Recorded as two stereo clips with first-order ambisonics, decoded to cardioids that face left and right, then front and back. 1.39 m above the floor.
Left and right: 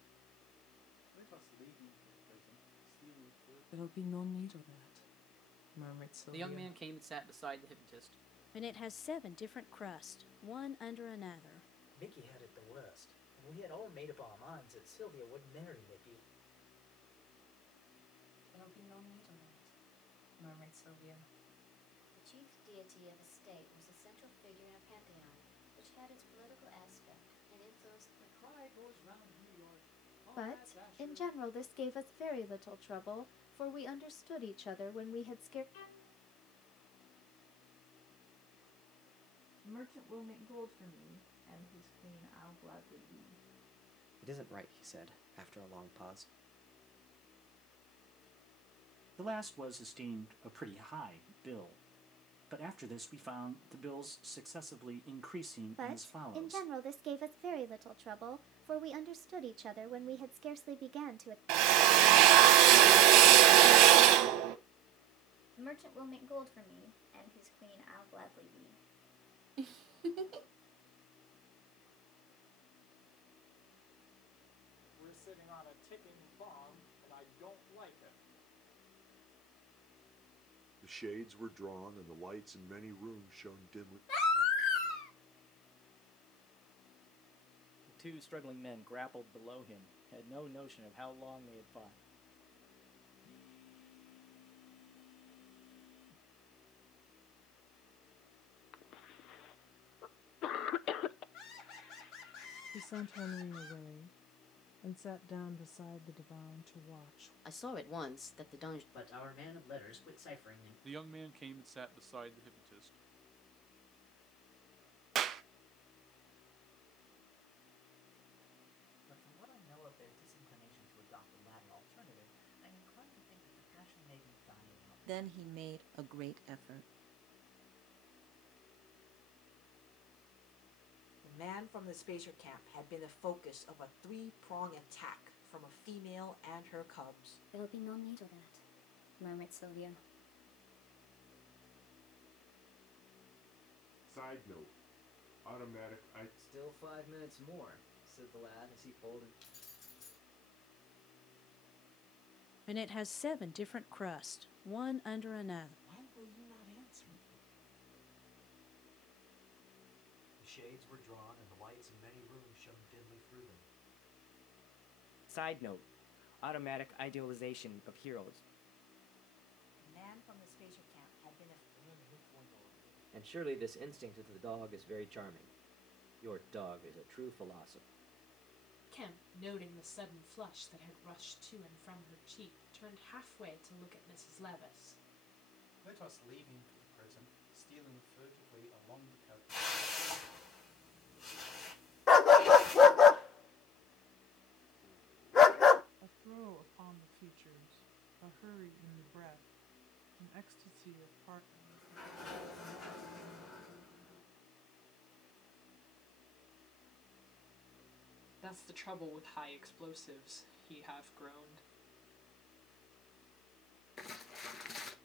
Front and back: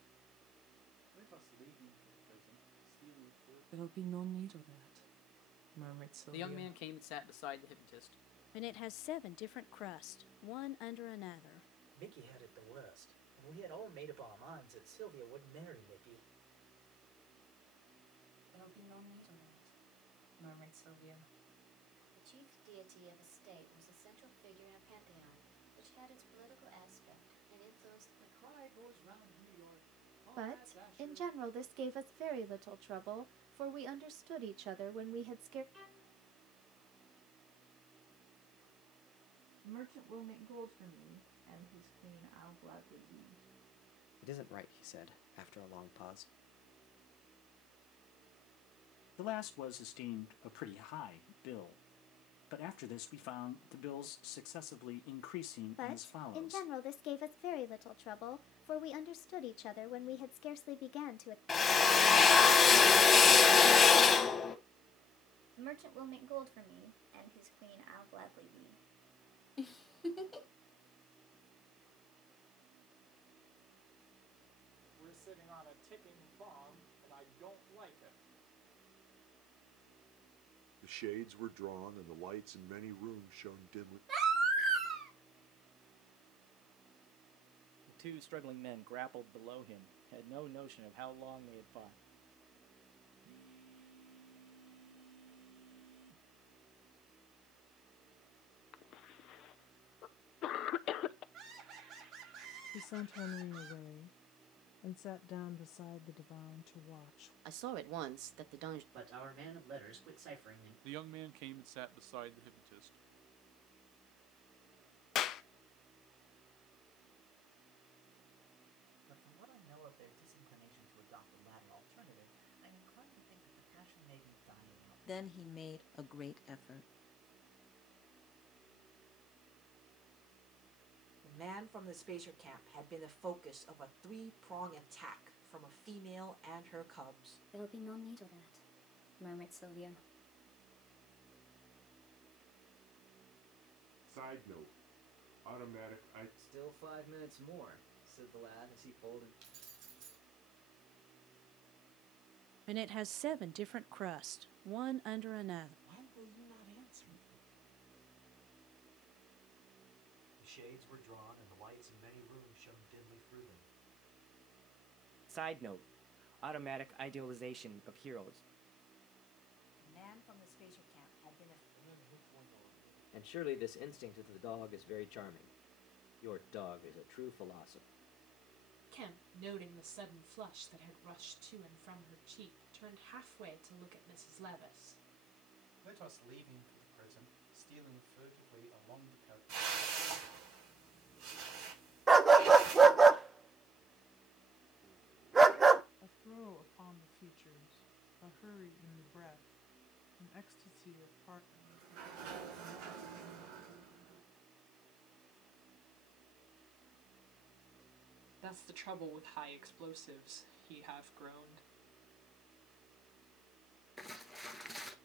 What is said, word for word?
There'll be no need of that, murmured Sylvia. The young man came and sat beside the hypnotist. And it has seven different crusts, one under another. Mickey had it the worst, and we had all made up our minds that Sylvia would marry Mickey. There'll be no need of that, murmured Sylvia. The chief deity of a state was a central figure in a pantheon, which had its political aspect and influenced the cry goes round New York. But, in general, this gave us very little trouble, for we understood each other when we had scared... The merchant will make gold for me, and his queen I'll gladly be. It isn't right, he said, after a long pause. The last was esteemed a pretty high bill. But after this, we found the bills successively increasing but, as follows. But, in general, this gave us very little trouble, for we understood each other when we had scarcely begun to... The merchant will make gold for me, and his queen I'll gladly be. We're sitting on a ticking bomb, and I don't like it. The shades were drawn, and the lights in many rooms shone dimly. The two struggling men grappled below him, had no notion of how long they had fought. He sent Henry away, and sat down beside the divan to watch. I saw at once that the dungeon... But our man of letters quit ciphering and... The young man came and sat beside the hypnotist. But from what I know of their disinclination to adopt the latter alternative, I'm inclined to think that the passion may be dying out. Then he made a great effort. The man from the spacer camp had been the focus of a three-pronged attack from a female and her cubs. There'll be no need of that, murmured Sylvia. Side note, automatic I... Still five minutes more, said the lad as he folded. And it has seven different crusts, one under another. Why will you not answer me? The shades were drawn, and the lights in many rooms shone dimly through them. Side note, automatic idealization of heroes. The man from the spacer camp had been a... And surely this instinct of the dog is very charming. Your dog is a true philosopher. Kemp, noting the sudden flush that had rushed to and from her cheek, turned halfway to look at Missus Levis. Let us leave him for the present, stealing furtively along the coast. A throw upon the features, a hurry in the breath, an ecstasy of heart. That's the trouble with high explosives, he half groaned.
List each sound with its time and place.
1.1 s a man speaking: 110° left, 2.5 m; by 3.6 s 155° left, 3.5 m
3.7 s a woman speaking: 135° left, 1.0 m
6.3 s a man speaking: 10° right, 1.5 m
8.5 s a woman speaking: 30° left, 0.5 m
11.9 s a man speaking: 145° left, 6 m
18.5 s a woman speaking: 145° left, 6.5 m
22.1 s a woman speaking: 145° left, 6.5 m
28.2 s a man speaking: 145° left, 3.5 m
30.4 s a woman speaking: 140° left, 1.5 m
35.7 s a violin: 95° left, 2 m
39.6 s a woman speaking: 175° left, 3 m
44.2 s a man speaking: straight ahead, 0.9 m
49.2 s a man speaking: 10° right, 1.4 m
55.8 s a woman speaking: 30° right, 1.3 m
61.5 s a drill: 70° right, 1.3 m
65.6 s a woman speaking: 165° left, 3 m
69.6 s a giggle: 75° right, 1.3 m
75.0 s a man speaking: 120° left, 3 m
80.8 s a man speaking: 175° right, 1.2 m
84.1 s a baby crying: 120° left, 3 m
87.9 s a man speaking: 175° left, 1.1 m
93.2 s a phone buzzing: 135° left, 2 m
98.7 s a cough: 45° left, 0.8 m
101.3 s laughter: 130° left, 3 m
102.7 s a woman speaking: 30° left, 0.6 m
107.5 s a woman speaking: 160° left, 1.3 m
108.9 s a man speaking: 145° left, 4 m
110.8 s a man speaking: 165° right, 0.8 m
115.2 s a clap: 40° right, 0.6 m
119.1 s a man speaking: 165° left, 7.5 m
125.1 s a woman speaking: 65° right, 0.8 m
131.2 s a woman speaking: 110° left, 2.5 m
137.5 s a woman speaking: 85° left, 1.9 m
144.1 s a man speaking: 170° left, 3.5 m
146.4 s a man speaking: 160° left, 3.5 m
149.4 s keys jangling: 145° left, 4.5 m
152.7 s a woman speaking: 155° left, 0.5 m
155.8 s a woman speaking: 170° left, 6.5 m
160.4 s a man speaking: 150° left, 7.5 m
165.3 s a man speaking: 115° left, 1.2 m
169.8 s a woman speaking: 55° left, 2 m
171.7 s a man speaking: 160° left, 5.5 m
173.1 s a man speaking: 15° right, 1.5 m
178.9 s a woman speaking: 165° left, 7 m
185.8 s a man speaking: 155° left, 6.5 m
189.5 s a whoosh: 150° left, 7 m
192.1 s a dog barking: 120° left, 0.8 m
196.0 s a woman speaking: 70° right, 1.2 m
201.5 s a sliding door: 160° left, 5 m
208.4 s a woman speaking: 175° left, 3 m
214.0 s footsteps: 95° left, 1.4 m